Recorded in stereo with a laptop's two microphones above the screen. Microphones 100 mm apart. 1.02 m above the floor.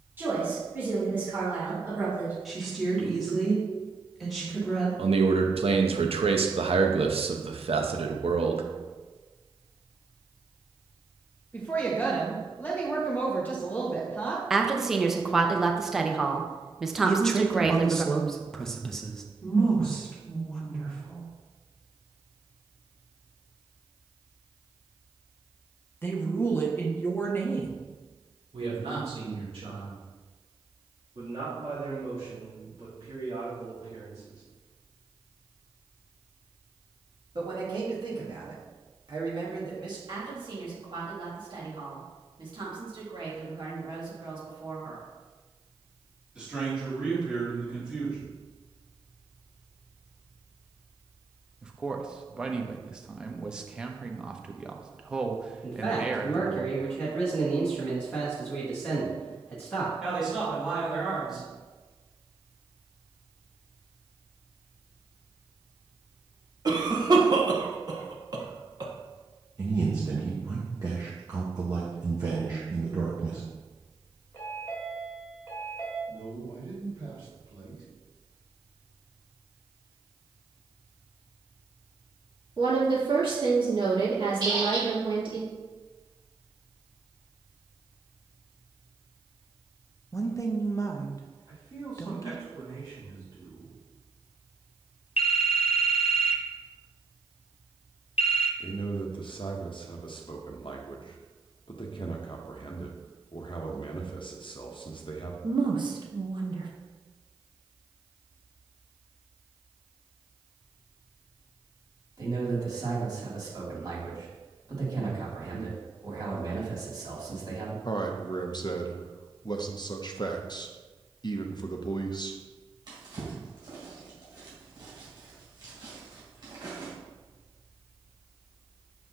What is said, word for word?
Joyce, resumed Miss Carlyle abruptly. She steered easily, and she could run. On the ordered planes were traced the hieroglyphs of the faceted world. Before you gut him, let me work him over just a little bit, huh? After the seniors had quietly left the study hall, Miss Thompson stood gravely with slopes and precipices. Most wonderful. They rule it in your name. We have not seen your child. But not by their motion, but periodical appearances. But when I came to think about it, I remembered that Miss... After the seniors had quietly left the study hall, Miss Thompson stood gravely regarding the rows of girls before her. The stranger reappeared in the confusion. Of course, Bunny by this time was scampering off to the opposite hole. In and fact, there... Mercury, which had risen in the instrument as fast as we descended, had stopped. Now they stopped and lie on their arms. Any instant he might dash out the light and vanish in the darkness. No, I didn't pass the plate. One of the first things noted as the light went in. One thing you mind. I feel some explanation is due. They know that the silence have a spoken language, but they cannot comprehend it, or how it manifests itself, since they have... Most wonderful. They know that the silence have a spoken language, but they cannot comprehend it, or how it manifests itself, since they have... All right, Graham said, less than such facts, even for the police.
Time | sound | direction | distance
0.2 | a woman speaking | 20° right (ahead or behind) | 2.5 m
2.5 | a woman speaking | centre (ahead or behind) | 1.7 m
5.0 | a man speaking | 75° right (ahead or behind) | 0.7 m
11.5 | a woman speaking | 20° left (ahead or behind) | 1.5 m
14.5 | a woman speaking | 5° right (ahead or behind) | 0.7 m
17.0 | a man speaking | 5° left (ahead or behind) | 0.8 m
19.4 | a woman speaking | 10° left (ahead or behind) | 1.8 m
26.0 | a man speaking | 20° left (ahead or behind) | 0.8 m
28.5 | a man speaking | 75° right (ahead or behind) | 3 m
31.1 | a man speaking | 65° right (ahead or behind) | 2.5 m
37.4 | a man speaking | 45° right (ahead or behind) | 1.4 m
40.1 | a woman speaking | 50° right (ahead or behind) | 1.8 m
46.4 | a man speaking | 10° right (ahead or behind) | 2.5 m
51.6 | a man speaking | 10° right (ahead or behind) | 0.9 m
55.6 | a man speaking | 15° left (ahead or behind) | 1.0 m
60.0 | a man speaking | 5° right (ahead or behind) | 2.5 m
66.7 | a cough | 40° right (ahead or behind) | 1.0 m
69.6 | a man speaking | 35° right (ahead or behind) | 1.0 m
74.3 | a chime | 25° left (ahead or behind) | 1.8 m
76.1 | a man speaking | 45° right (ahead or behind) | 2.5 m
82.6 | a woman speaking | 55° right (ahead or behind) | 2.5 m
84.4 | a squeak | 50° right (ahead or behind) | 2.5 m
90.1 | a woman speaking | 30° left (ahead or behind) | 0.5 m
91.5 | a man speaking | 45° right (ahead or behind) | 3 m
95.2 | a phone ringing | 75° left (ahead or behind) | 0.6 m
98.6 | a man speaking | 55° left (ahead or behind) | 0.7 m
105.4 | a woman speaking | 50° right (ahead or behind) | 0.8 m
112.2 | a man speaking | 40° right (ahead or behind) | 2.5 m
117.8 | a man speaking | 45° left (ahead or behind) | 0.5 m
122.9 | a drawer | 50° right (ahead or behind) | 2.5 m